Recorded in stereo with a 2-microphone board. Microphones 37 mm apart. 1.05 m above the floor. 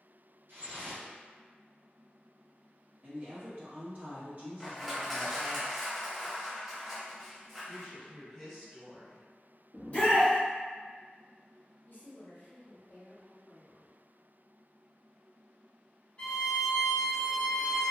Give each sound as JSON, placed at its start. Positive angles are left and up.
{"t": 0.5, "sound": "dripping", "side_deg": -80, "distance_m": 0.9}
{"t": 3.0, "sound": "a woman speaking", "side_deg": -40, "distance_m": 1.4}
{"t": 4.6, "sound": "crushing", "side_deg": -5, "distance_m": 0.6}
{"t": 7.7, "sound": "a woman speaking", "side_deg": 0, "distance_m": 1.6}
{"t": 9.7, "sound": "a shout", "side_deg": 30, "distance_m": 0.8}
{"t": 11.8, "sound": "a woman speaking", "side_deg": 65, "distance_m": 1.2}
{"t": 16.2, "sound": "a violin", "side_deg": 30, "distance_m": 0.9}